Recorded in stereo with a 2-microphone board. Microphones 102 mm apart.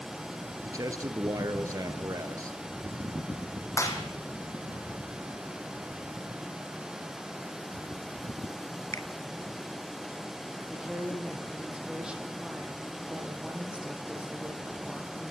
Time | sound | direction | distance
0.6 | a man speaking | 35° right (ahead or behind) | 2 m
3.8 | a clap | 30° left (ahead or behind) | 3 m
8.9 | a finger snap | 30° left (ahead or behind) | 1.1 m
10.7 | a woman speaking | 10° right (ahead or behind) | 4.5 m